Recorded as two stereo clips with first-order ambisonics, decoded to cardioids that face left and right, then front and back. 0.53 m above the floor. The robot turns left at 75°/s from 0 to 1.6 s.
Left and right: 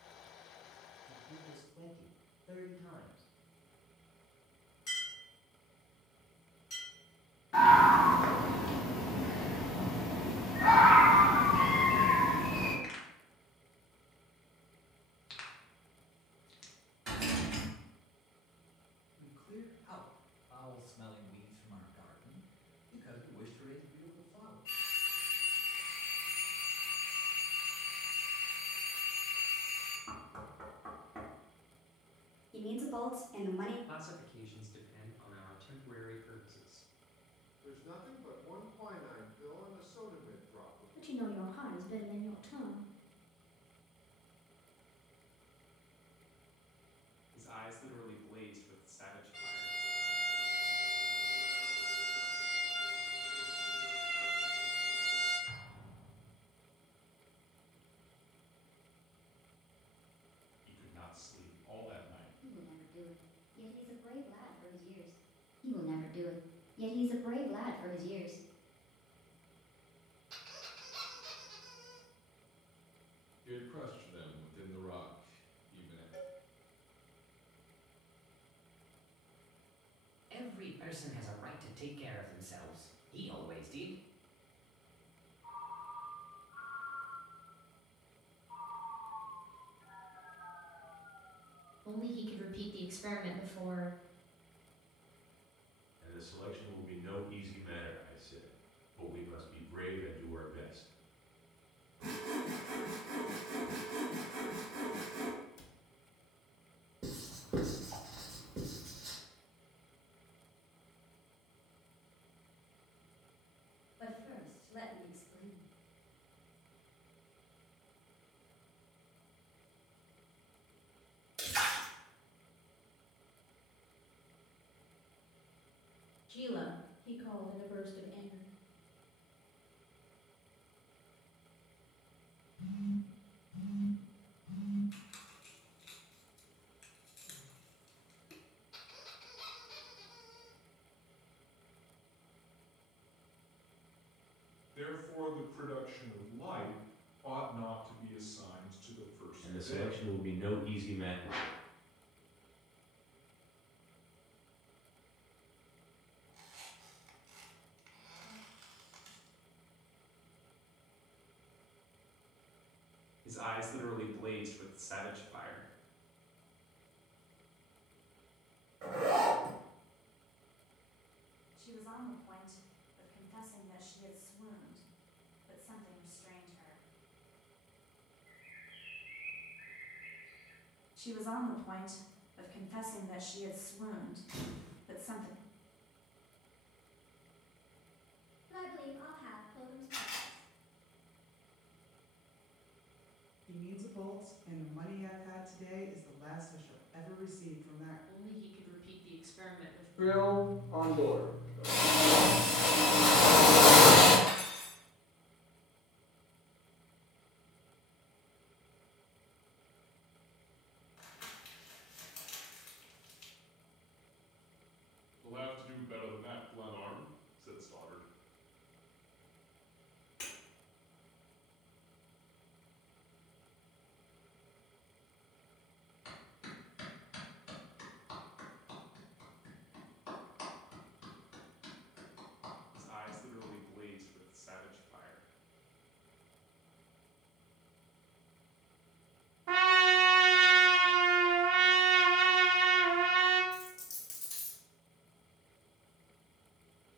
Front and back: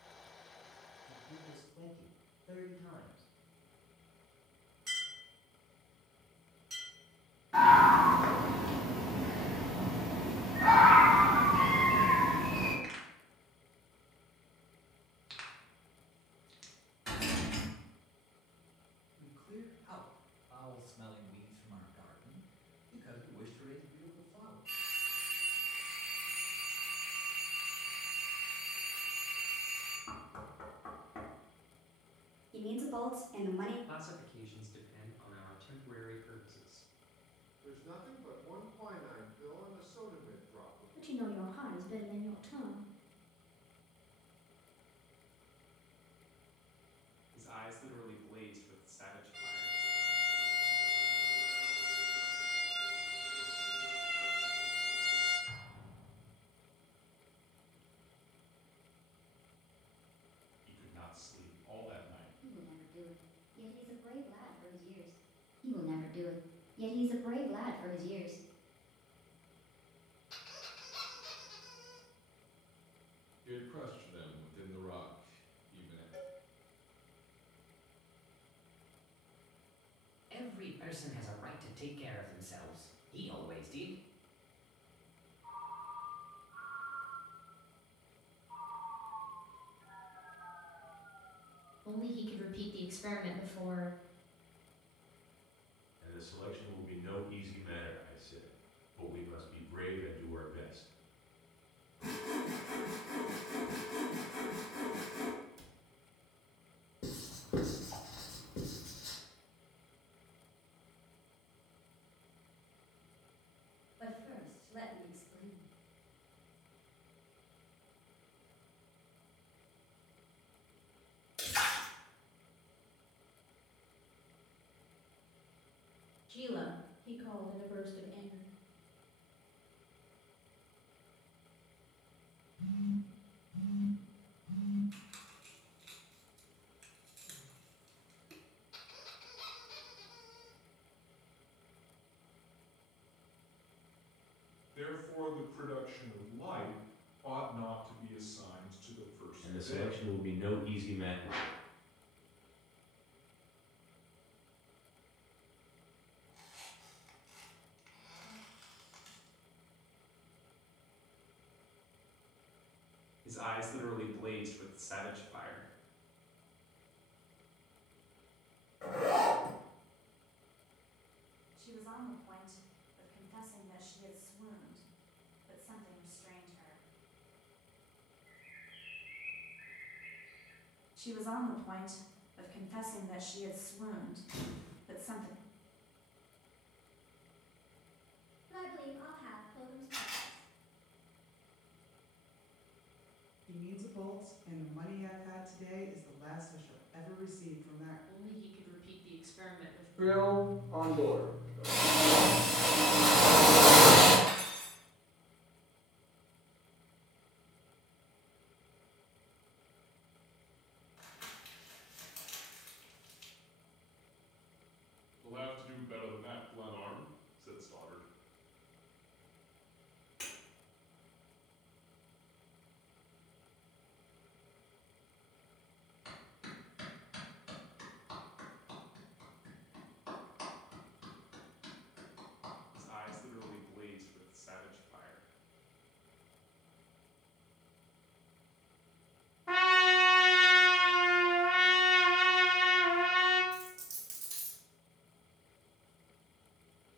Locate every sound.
1.1 s a man speaking: 80° left, 1.2 m; by 3.3 s 40° left, 1.2 m
4.9 s a clink: 115° left, 1.3 m
7.5 s a scream: 100° left, 0.9 m
12.8 s a pop: 100° left, 0.6 m
17.1 s a rattle: 110° right, 1.3 m
19.2 s a man speaking: 70° left, 1.6 m
24.6 s a phone ringing: 75° left, 1.3 m
30.1 s knocking: 10° right, 0.8 m
32.5 s a woman speaking: 170° left, 0.7 m
33.9 s a man speaking: 50° left, 0.9 m
37.6 s a man speaking: 110° left, 1.0 m
41.0 s a woman speaking: 75° left, 1.0 m
47.3 s a man speaking: 130° left, 1.0 m
49.3 s a violin: 115° left, 1.1 m
55.5 s an explosion: 95° left, 1.4 m
60.6 s a man speaking: 70° left, 1.7 m
62.4 s a woman speaking: 125° left, 1.1 m
65.6 s a woman speaking: 90° left, 0.6 m
70.3 s a squeak: 50° right, 0.6 m
73.5 s a man speaking: 160° left, 0.8 m
76.1 s a cowbell: 80° left, 1.9 m
80.3 s a man speaking: 85° right, 0.8 m
85.4 s a ringtone: 75° left, 1.5 m
91.8 s a woman speaking: 70° right, 1.1 m
96.0 s a man speaking: 5° right, 1.5 m
102.0 s sawing: 65° right, 0.9 m
105.6 s a cupboard door: 115° left, 0.5 m
107.0 s writing: 25° right, 0.8 m
114.0 s a woman speaking: 75° left, 1.6 m
121.4 s a splash: 40° right, 0.7 m
126.3 s a woman speaking: 65° left, 1.2 m
132.6 s a phone buzzing: 75° left, 1.6 m
134.9 s a squeak: 130° left, 0.5 m
138.7 s a squeak: 25° left, 0.5 m
144.8 s a man speaking: 15° left, 1.5 m
149.4 s a man speaking: 25° right, 1.2 m
151.2 s a whoosh: 25° left, 0.9 m
156.3 s a squeak: 80° right, 0.7 m
163.2 s a man speaking: 95° right, 0.8 m
168.8 s a zipper: 60° right, 0.8 m
171.6 s a woman speaking: 140° left, 1.4 m
178.3 s a bird: 45° right, 1.5 m
181.0 s a woman speaking: 55° left, 0.8 m
184.3 s a camera shutter: 20° right, 1.0 m
188.5 s a woman speaking: 75° left, 1.2 m
189.9 s a camera shutter: 80° left, 0.9 m
193.5 s a woman speaking: 25° right, 1.1 m
198.1 s a woman speaking: 115° right, 0.7 m
200.0 s a drill: 85° left, 0.9 m
204.3 s cutlery clinking: 120° left, 0.7 m
211.0 s crumpling: 60° left, 1.1 m
215.2 s a man speaking: 115° right, 1.0 m
220.2 s breaking glass: 70° left, 1.5 m
226.1 s a clap: 75° left, 1.8 m
232.7 s a man speaking: 35° right, 0.7 m
239.5 s a trumpet: 75° right, 0.6 m
243.5 s a dropped coin: 145° left, 1.0 m